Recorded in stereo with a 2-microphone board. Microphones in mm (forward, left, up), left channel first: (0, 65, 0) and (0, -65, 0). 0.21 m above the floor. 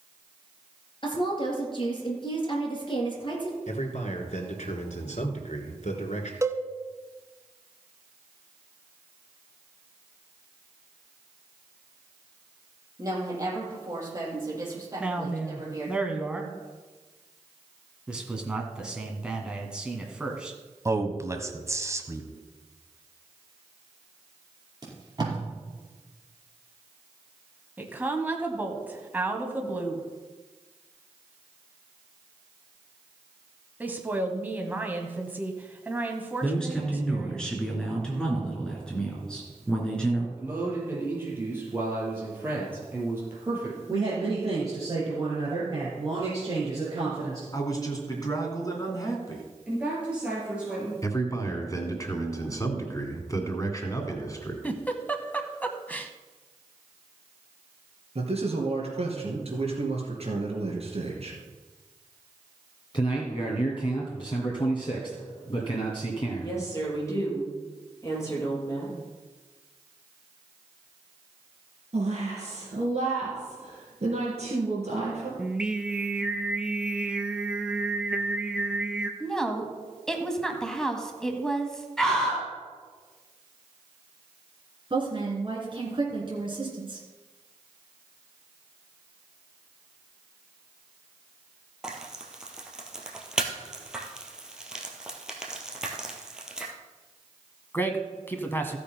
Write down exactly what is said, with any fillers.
A small dose of juice infused under the skin is quite sufficient. Every buyer then determines in some degree the direction. No one had ever before spoken so disrespectfully to the revered. There you are. This was not the same band I had seen at first. Oh, blessed sleep. It come like a bolt out of the blue. They spoiled me in my infancy, and I unfortunately... Those kept indoors should be allowed to run a little after meals, when they generally... The mode had been introduced while I was in France, and was perfect. We had many things to say to one another, and had long exchanges of confidence. I was just bedraggled and unhappy. And back to Cypher's went... Every buyer then determines in some degree the direction of industry. But this is a large question to which we must return at a later stage. Tonight, we are near camp, December twenty-sixth, but cannot see Karen. Yes, sir, we do, answered old man. Alas, alas, then I too will die for... No, it was not the house, it was... Both man and wife came quickly to her assistance. Greg, keep the passage.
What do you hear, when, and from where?
1.0 s a woman speaking: 40° left (ahead or behind), 3.5 m
3.7 s a man speaking: 65° left (ahead or behind), 2.5 m
6.4 s a cowbell: 25° right (ahead or behind), 0.8 m
13.0 s a woman speaking: 25° right (ahead or behind), 5.5 m
15.0 s a man speaking: 10° right (ahead or behind), 1.5 m
18.1 s a man speaking: 5° right (ahead or behind), 2 m
20.9 s a man speaking: 25° right (ahead or behind), 1.2 m
24.8 s tape being pulled: 30° right (ahead or behind), 5.5 m
27.8 s a woman speaking: 15° right (ahead or behind), 1.6 m
33.8 s a woman speaking: 15° right (ahead or behind), 1.4 m
36.4 s a man speaking: 5° left (ahead or behind), 3 m
40.4 s a man speaking: 15° right (ahead or behind), 4.5 m
43.9 s a man speaking: 30° right (ahead or behind), 4 m
47.5 s a man speaking: 30° left (ahead or behind), 2.5 m
49.7 s a woman speaking: 10° right (ahead or behind), 5 m
51.0 s a man speaking: 25° left (ahead or behind), 1.9 m
54.6 s a giggle: 10° left (ahead or behind), 1.0 m
58.1 s a man speaking: 55° right (ahead or behind), 3.5 m
62.9 s a man speaking: 40° left (ahead or behind), 1.9 m
66.4 s a woman speaking: 25° left (ahead or behind), 5.5 m
71.9 s a woman speaking: 55° right (ahead or behind), 3.5 m
75.4 s singing: 5° right (ahead or behind), 0.8 m
79.2 s a woman speaking: 5° left (ahead or behind), 1.5 m
82.0 s a scream: 5° left (ahead or behind), 2 m
84.9 s a woman speaking: 40° right (ahead or behind), 3 m
91.8 s frying: 5° right (ahead or behind), 2.0 m
97.7 s a man speaking: 15° left (ahead or behind), 1.5 m